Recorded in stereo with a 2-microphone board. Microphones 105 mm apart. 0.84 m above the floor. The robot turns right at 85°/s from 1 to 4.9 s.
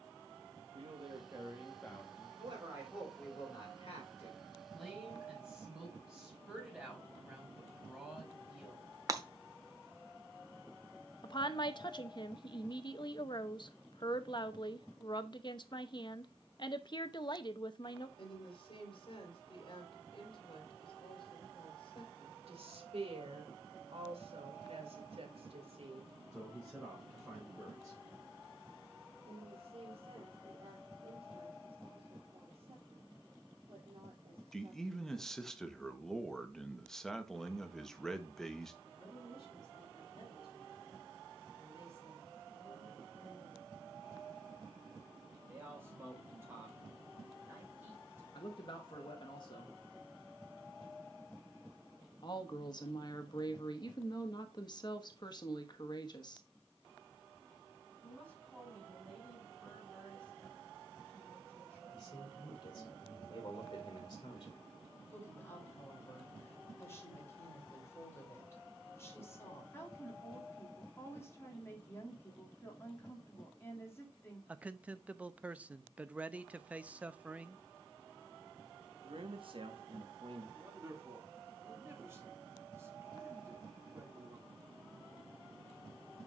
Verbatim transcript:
Feel their carrying fountain. However, I hope we will not have to. Flame and smoke spurted out around the broad wheel. Upon my touching him, he immediately arose, purred loudly, rubbed against my hand, and appeared delighted with my note. And in the same sense, the act of intellect is also called suffering. Despair also has its ecstasy. So he set off to find the birds. And in the same sense, the act of intellect is also called suffering, but not as She suffering. Even assisted her lord in the saddling of his red based. What do you wish me sent my feathers with? And they said, oh, Lord. They all smoked and talked, and I eat. I looked about for a weapon also. All girls admire bravery, even though not themselves personally courageous. You must call me the Lady Berberisca, if you make your choice. He seemed moved at something, and Mabel looked at him in astonishment. Looking up, however, as she mechanically folded it, she saw. How can old people always try to make young people feel uncomfortable and as if they... A contemptible person, but ready to face suffering? The room itself in a flaming... Wonderful! Magnificent! Splendid! cried my uncle.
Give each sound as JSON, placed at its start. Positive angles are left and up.
{"t": 0.7, "sound": "a man speaking", "azimuth_deg": -60, "distance_m": 1.2}
{"t": 2.4, "sound": "a man speaking", "azimuth_deg": -60, "distance_m": 4.5}
{"t": 4.7, "sound": "a woman speaking", "side_deg": 5, "distance_m": 5.5}
{"t": 9.1, "sound": "breaking glass", "side_deg": -30, "distance_m": 0.9}
{"t": 11.2, "sound": "a woman speaking", "side_deg": 45, "distance_m": 0.7}
{"t": 18.2, "sound": "a woman speaking", "side_deg": 50, "distance_m": 3.0}
{"t": 22.5, "sound": "a woman speaking", "side_deg": -70, "distance_m": 2.5}
{"t": 26.3, "sound": "a man speaking", "side_deg": -5, "distance_m": 4.0}
{"t": 29.2, "sound": "a woman speaking", "side_deg": -70, "distance_m": 2.5}
{"t": 34.5, "sound": "a man speaking", "side_deg": 5, "distance_m": 1.0}
{"t": 38.8, "sound": "a woman speaking", "side_deg": 40, "distance_m": 4.0}
{"t": 45.5, "sound": "a man speaking", "side_deg": -20, "distance_m": 4.0}
{"t": 48.3, "sound": "a man speaking", "side_deg": 45, "distance_m": 1.1}
{"t": 52.2, "sound": "a woman speaking", "side_deg": 45, "distance_m": 1.2}
{"t": 58.0, "sound": "a woman speaking", "side_deg": 10, "distance_m": 5.0}
{"t": 61.9, "sound": "a man speaking", "side_deg": 45, "distance_m": 3.5}
{"t": 65.1, "sound": "a woman speaking", "side_deg": 25, "distance_m": 3.0}
{"t": 69.7, "sound": "a woman speaking", "side_deg": 25, "distance_m": 2.0}
{"t": 74.5, "sound": "a man speaking", "side_deg": -15, "distance_m": 0.5}
{"t": 79.0, "sound": "a man speaking", "side_deg": -55, "distance_m": 1.3}
{"t": 80.5, "sound": "a man speaking", "side_deg": -25, "distance_m": 2.0}